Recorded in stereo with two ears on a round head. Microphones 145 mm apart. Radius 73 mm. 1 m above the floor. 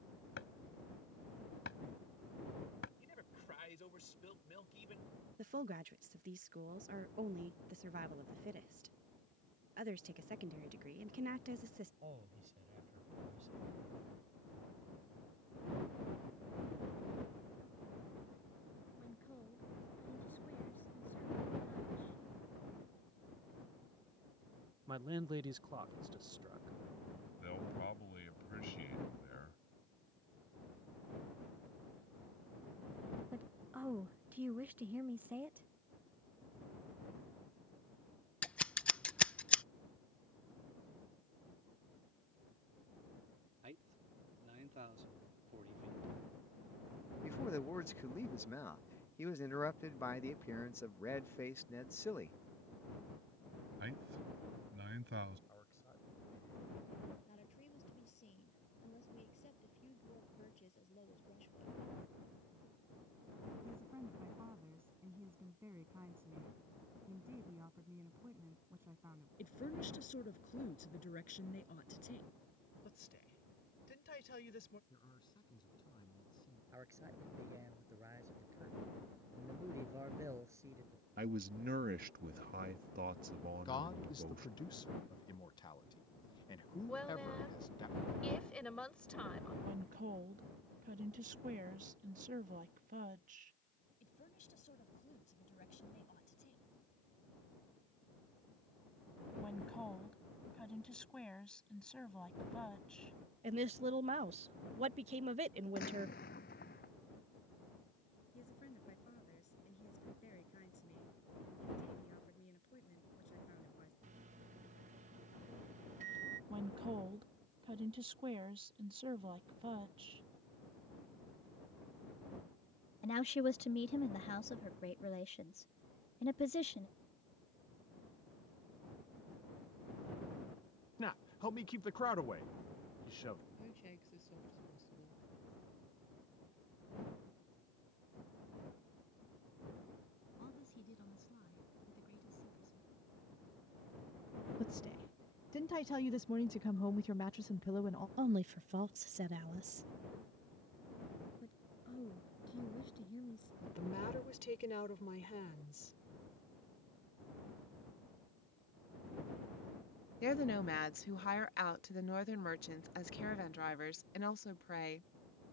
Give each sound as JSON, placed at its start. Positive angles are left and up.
{"t": 0.4, "sound": "chopping", "side_deg": 80}
{"t": 3.0, "sound": "a man speaking", "side_deg": 50}
{"t": 5.4, "sound": "a woman speaking", "side_deg": -55}
{"t": 12.0, "sound": "a man speaking", "side_deg": -50}
{"t": 19.0, "sound": "a woman speaking", "side_deg": 15}
{"t": 24.9, "sound": "a man speaking", "side_deg": -30}
{"t": 27.4, "sound": "a man speaking", "side_deg": 75}
{"t": 33.3, "sound": "a woman speaking", "side_deg": -15}
{"t": 38.4, "sound": "scissors", "side_deg": 5}
{"t": 43.6, "sound": "a man speaking", "side_deg": -50}
{"t": 47.2, "sound": "a man speaking", "side_deg": 15}
{"t": 53.8, "sound": "a man speaking", "side_deg": -85}
{"t": 55.5, "sound": "a man speaking", "side_deg": 20}
{"t": 57.3, "sound": "a woman speaking", "side_deg": 45}
{"t": 63.6, "sound": "a woman speaking", "side_deg": -15}
{"t": 69.4, "sound": "a woman speaking", "side_deg": 55}
{"t": 72.8, "sound": "a woman speaking", "side_deg": 70}
{"t": 74.9, "sound": "a man speaking", "side_deg": 30}
{"t": 76.7, "sound": "a man speaking", "side_deg": -20}
{"t": 81.2, "sound": "a man speaking", "side_deg": -60}
{"t": 83.7, "sound": "a man speaking", "side_deg": 30}
{"t": 86.9, "sound": "a woman speaking", "side_deg": 10}
{"t": 89.6, "sound": "a woman speaking", "side_deg": -50}
{"t": 94.0, "sound": "a woman speaking", "side_deg": 50}
{"t": 99.4, "sound": "a woman speaking", "side_deg": 5}
{"t": 103.4, "sound": "a woman speaking", "side_deg": -40}
{"t": 105.8, "sound": "a gunshot", "side_deg": 60}
{"t": 108.3, "sound": "a woman speaking", "side_deg": 50}
{"t": 114.0, "sound": "a microwave", "side_deg": -50}
{"t": 116.5, "sound": "a woman speaking", "side_deg": -35}
{"t": 123.0, "sound": "a woman speaking", "side_deg": 45}
{"t": 131.0, "sound": "a man speaking", "side_deg": 30}
{"t": 133.6, "sound": "a woman speaking", "side_deg": 50}
{"t": 140.4, "sound": "a woman speaking", "side_deg": 80}
{"t": 144.6, "sound": "a woman speaking", "side_deg": 25}
{"t": 148.2, "sound": "a woman speaking", "side_deg": -50}
{"t": 151.4, "sound": "a woman speaking", "side_deg": 30}
{"t": 153.6, "sound": "a woman speaking", "side_deg": 45}
{"t": 160.2, "sound": "a woman speaking", "side_deg": 70}